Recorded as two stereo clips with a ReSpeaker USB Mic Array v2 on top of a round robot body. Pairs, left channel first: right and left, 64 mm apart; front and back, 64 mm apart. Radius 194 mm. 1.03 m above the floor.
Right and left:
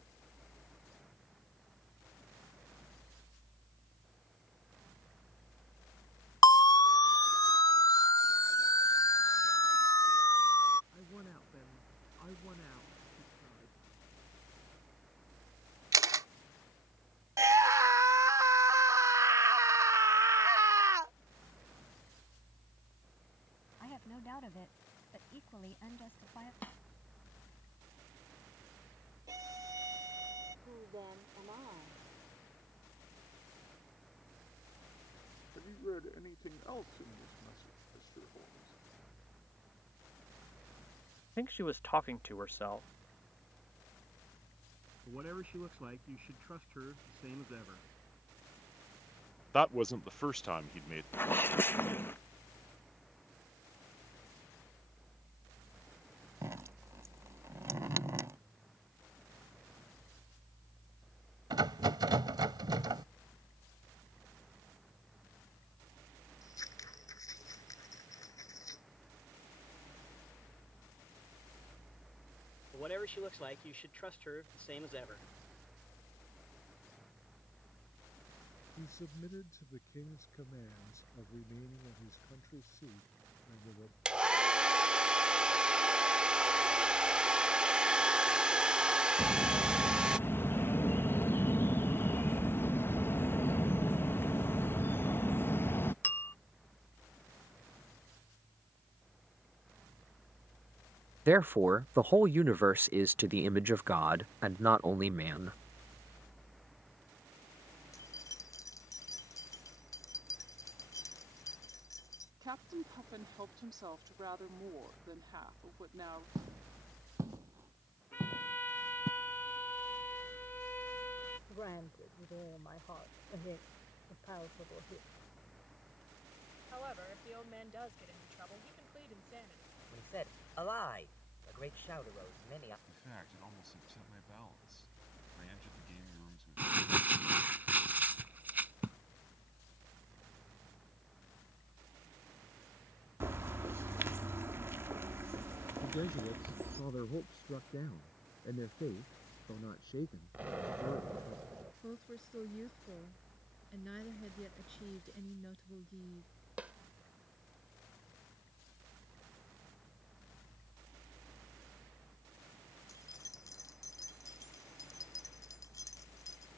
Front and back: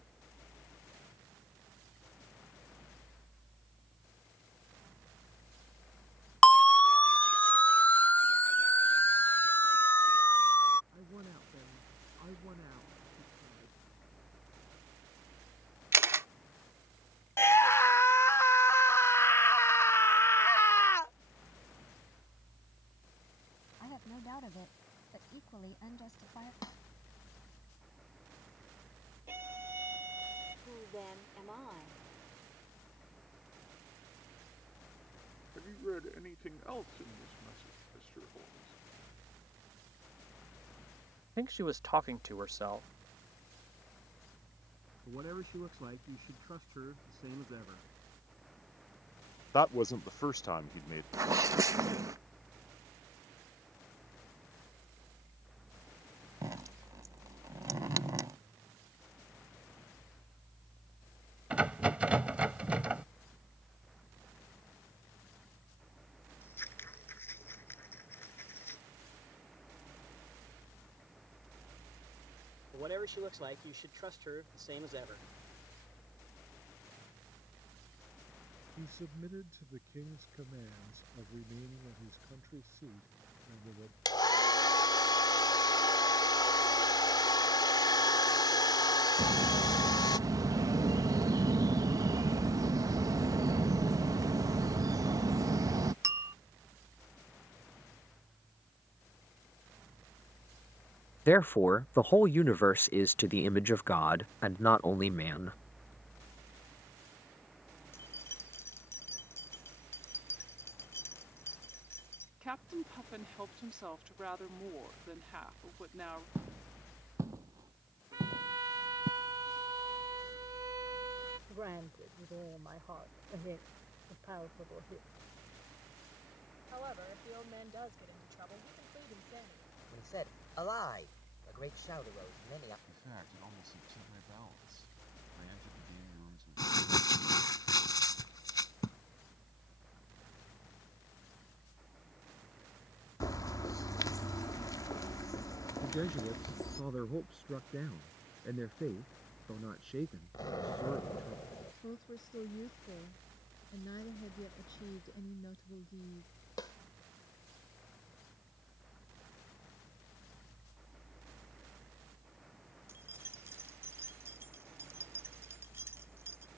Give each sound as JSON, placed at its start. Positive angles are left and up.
{"t": 6.4, "sound": "a siren", "azimuth_deg": -75}
{"t": 10.9, "sound": "a woman speaking", "azimuth_deg": -170}
{"t": 15.9, "sound": "a camera shutter", "azimuth_deg": 130}
{"t": 17.4, "sound": "a scream", "azimuth_deg": 50}
{"t": 23.8, "sound": "a woman speaking", "azimuth_deg": -25}
{"t": 26.6, "sound": "a snare drum", "azimuth_deg": -25}
{"t": 29.3, "sound": "a violin", "azimuth_deg": 125}
{"t": 30.6, "sound": "a woman speaking", "azimuth_deg": 90}
{"t": 35.5, "sound": "a man speaking", "azimuth_deg": -75}
{"t": 41.4, "sound": "a man speaking", "azimuth_deg": -150}
{"t": 45.1, "sound": "a man speaking", "azimuth_deg": 160}
{"t": 49.5, "sound": "a man speaking", "azimuth_deg": -5}
{"t": 51.1, "sound": "a sneeze", "azimuth_deg": -145}
{"t": 56.4, "sound": "dripping", "azimuth_deg": 140}
{"t": 61.5, "sound": "a rattle", "azimuth_deg": 110}
{"t": 66.4, "sound": "scissors", "azimuth_deg": -55}
{"t": 72.7, "sound": "a man speaking", "azimuth_deg": -160}
{"t": 78.8, "sound": "a man speaking", "azimuth_deg": -135}
{"t": 84.0, "sound": "a hair dryer", "azimuth_deg": 15}
{"t": 89.2, "sound": "a bird", "azimuth_deg": -150}
{"t": 96.0, "sound": "a bell", "azimuth_deg": -145}
{"t": 101.3, "sound": "a man speaking", "azimuth_deg": 45}
{"t": 107.9, "sound": "keys jangling", "azimuth_deg": -50}
{"t": 112.4, "sound": "a woman speaking", "azimuth_deg": 105}
{"t": 116.3, "sound": "footsteps", "azimuth_deg": 120}
{"t": 118.1, "sound": "a violin", "azimuth_deg": -150}
{"t": 121.5, "sound": "a woman speaking", "azimuth_deg": -130}
{"t": 126.7, "sound": "a woman speaking", "azimuth_deg": 170}
{"t": 129.9, "sound": "a man speaking", "azimuth_deg": -30}
{"t": 132.9, "sound": "a man speaking", "azimuth_deg": -175}
{"t": 136.6, "sound": "crumpling", "azimuth_deg": 25}
{"t": 143.2, "sound": "a bird", "azimuth_deg": 35}
{"t": 145.8, "sound": "a man speaking", "azimuth_deg": -95}
{"t": 150.3, "sound": "an explosion", "azimuth_deg": 25}
{"t": 151.8, "sound": "a woman speaking", "azimuth_deg": -5}
{"t": 156.6, "sound": "a snare drum", "azimuth_deg": 20}
{"t": 162.9, "sound": "keys jangling", "azimuth_deg": -125}